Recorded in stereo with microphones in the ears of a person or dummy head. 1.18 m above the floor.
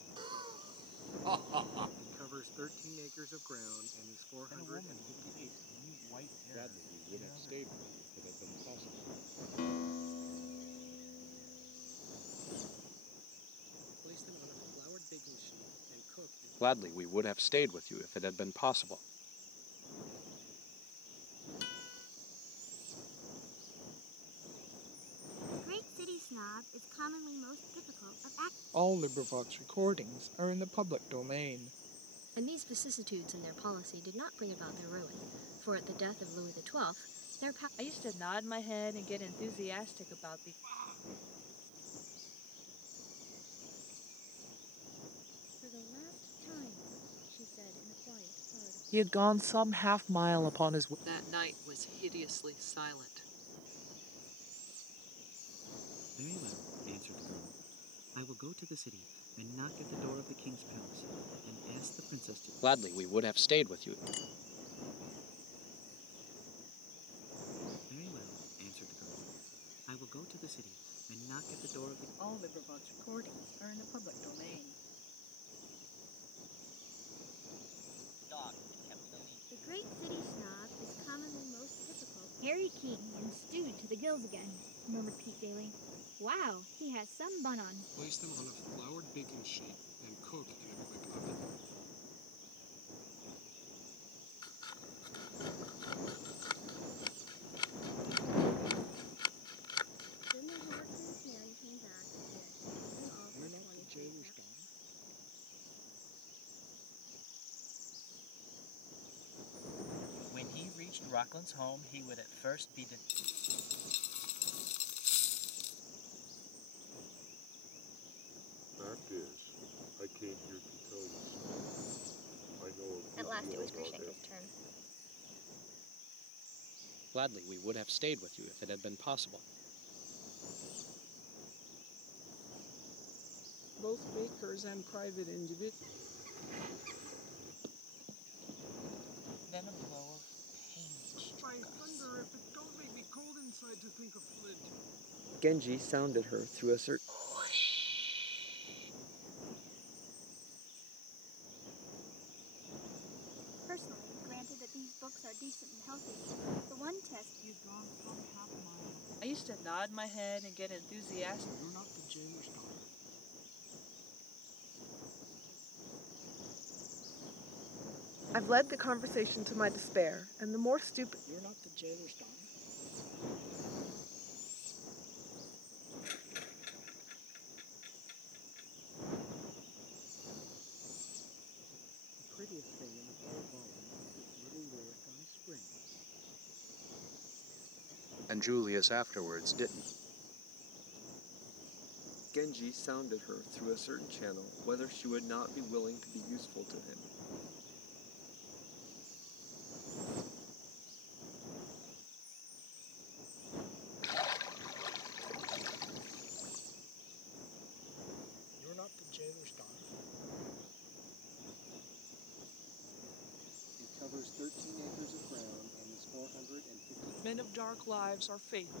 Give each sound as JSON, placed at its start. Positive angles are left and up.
{"t": 0.2, "sound": "laughter", "side_deg": -25}
{"t": 2.0, "sound": "a man speaking", "side_deg": -20}
{"t": 4.5, "sound": "a man speaking", "side_deg": 40}
{"t": 6.5, "sound": "a man speaking", "side_deg": -35}
{"t": 9.6, "sound": "a guitar", "side_deg": 55}
{"t": 14.0, "sound": "a man speaking", "side_deg": -90}
{"t": 16.6, "sound": "a man speaking", "side_deg": 20}
{"t": 21.6, "sound": "a guitar", "side_deg": 70}
{"t": 25.5, "sound": "a woman speaking", "side_deg": -85}
{"t": 28.7, "sound": "a woman speaking", "side_deg": -35}
{"t": 32.4, "sound": "a woman speaking", "side_deg": -75}
{"t": 37.8, "sound": "a woman speaking", "side_deg": 15}
{"t": 40.6, "sound": "a shout", "side_deg": -45}
{"t": 45.6, "sound": "a woman speaking", "side_deg": 20}
{"t": 48.9, "sound": "a woman speaking", "side_deg": -10}
{"t": 51.0, "sound": "a woman speaking", "side_deg": -85}
{"t": 56.2, "sound": "a man speaking", "side_deg": -45}
{"t": 62.6, "sound": "a man speaking", "side_deg": 35}
{"t": 64.1, "sound": "a clink", "side_deg": 85}
{"t": 67.9, "sound": "a man speaking", "side_deg": 40}
{"t": 72.2, "sound": "a woman speaking", "side_deg": 55}
{"t": 78.2, "sound": "a man speaking", "side_deg": 20}
{"t": 79.5, "sound": "a woman speaking", "side_deg": 20}
{"t": 82.4, "sound": "a woman speaking", "side_deg": -55}
{"t": 88.0, "sound": "a man speaking", "side_deg": 60}
{"t": 94.4, "sound": "scissors", "side_deg": 20}
{"t": 100.3, "sound": "a woman speaking", "side_deg": 60}
{"t": 103.3, "sound": "a man speaking", "side_deg": -60}
{"t": 110.3, "sound": "a man speaking", "side_deg": 55}
{"t": 113.1, "sound": "a dropped coin", "side_deg": 50}
{"t": 118.8, "sound": "a man speaking", "side_deg": -20}
{"t": 123.2, "sound": "a woman speaking", "side_deg": -5}
{"t": 127.1, "sound": "a man speaking", "side_deg": -35}
{"t": 133.8, "sound": "a woman speaking", "side_deg": 25}
{"t": 135.8, "sound": "a bird", "side_deg": -50}
{"t": 137.6, "sound": "running footsteps", "side_deg": -55}
{"t": 139.5, "sound": "a woman speaking", "side_deg": 35}
{"t": 141.2, "sound": "a woman speaking", "side_deg": -75}
{"t": 145.4, "sound": "a man speaking", "side_deg": -45}
{"t": 147.1, "sound": "a whoosh", "side_deg": -35}
{"t": 153.7, "sound": "a woman speaking", "side_deg": -15}
{"t": 157.4, "sound": "a woman speaking", "side_deg": 65}
{"t": 159.2, "sound": "a woman speaking", "side_deg": 10}
{"t": 161.6, "sound": "a man speaking", "side_deg": 80}
{"t": 168.3, "sound": "a woman speaking", "side_deg": -10}
{"t": 171.3, "sound": "a man speaking", "side_deg": -45}
{"t": 176.0, "sound": "a rattle", "side_deg": 50}
{"t": 182.2, "sound": "a man speaking", "side_deg": -5}
{"t": 188.3, "sound": "a man speaking", "side_deg": -15}
{"t": 192.3, "sound": "a man speaking", "side_deg": 75}
{"t": 204.0, "sound": "a splash", "side_deg": 25}
{"t": 208.6, "sound": "a man speaking", "side_deg": 85}
{"t": 213.8, "sound": "a man speaking", "side_deg": -30}
{"t": 217.2, "sound": "a woman speaking", "side_deg": 70}